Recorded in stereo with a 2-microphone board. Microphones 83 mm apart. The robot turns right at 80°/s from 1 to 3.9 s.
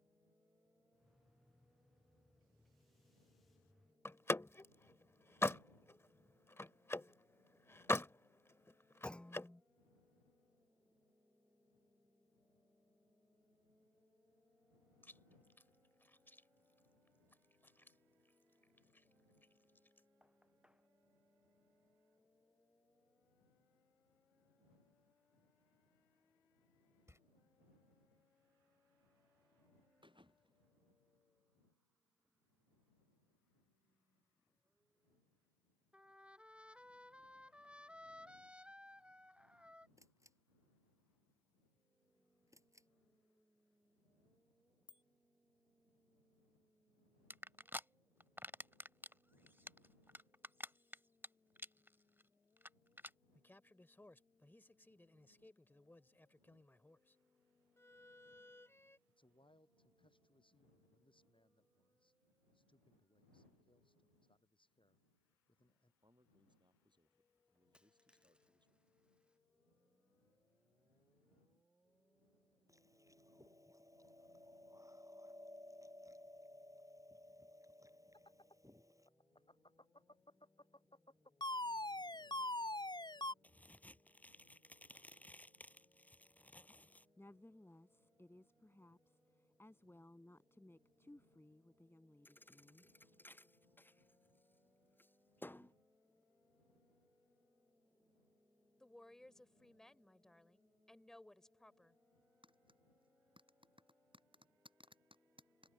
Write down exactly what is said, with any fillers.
Captured his horse, but he succeeded in escaping to the woods after killing my horse. It's a wild, tempestuous evening when this man that was, stooping to wake some hailstones out of his hair with an end. Farmer Green's nap was over, and with a hasty start to his work. Nevertheless, it is perhaps as well not to make too free with a young lady's name. The warriors of free men, my darling, and know what is proper.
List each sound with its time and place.
4.0 s a door slam: 30° left (ahead or behind)
9.0 s a clunk: 10° left (ahead or behind)
15.0 s chewing: 25° left (ahead or behind)
20.2 s knocking: 10° right (ahead or behind)
27.1 s a door slam: 35° right (ahead or behind)
30.0 s a thud: 75° right (ahead or behind)
35.9 s a trumpet: 15° right (ahead or behind)
40.0 s a camera shutter: 40° right (ahead or behind)
44.9 s a bicycle bell: 60° left (ahead or behind)
47.3 s crushing: 25° right (ahead or behind)
53.3 s a man speaking: 25° left (ahead or behind)
57.8 s a violin: 30° left (ahead or behind)
59.1 s a man speaking: 80° left
66.0 s a man speaking: 60° right (ahead or behind)
67.7 s a dropped coin: 10° right (ahead or behind)
72.7 s chewing: 40° right (ahead or behind)
78.1 s laughter: 85° left
81.4 s a fire alarm: 60° left (ahead or behind)
83.4 s a crack: 15° left (ahead or behind)
87.2 s a woman speaking: 30° left (ahead or behind)
92.2 s a thud: 25° left (ahead or behind)
98.8 s a woman speaking: 5° left (ahead or behind)
102.4 s tapping: 90° right